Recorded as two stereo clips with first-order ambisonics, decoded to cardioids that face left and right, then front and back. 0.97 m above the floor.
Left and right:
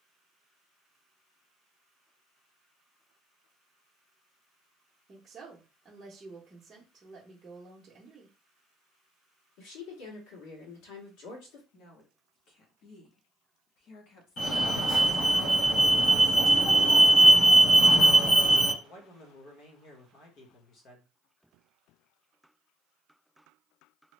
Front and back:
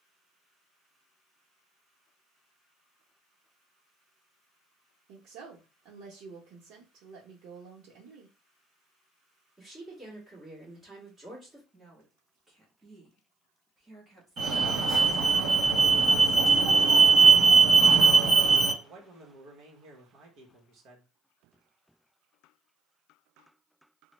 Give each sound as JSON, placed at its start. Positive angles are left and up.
{"t": 5.1, "sound": "a woman speaking", "azimuth_deg": -160, "distance_m": 0.7}
{"t": 9.6, "sound": "a woman speaking", "azimuth_deg": 100, "distance_m": 1.6}
{"t": 11.7, "sound": "a woman speaking", "azimuth_deg": 105, "distance_m": 0.9}
{"t": 14.4, "sound": "a fire alarm", "azimuth_deg": 125, "distance_m": 1.9}
{"t": 18.8, "sound": "a man speaking", "azimuth_deg": 135, "distance_m": 0.9}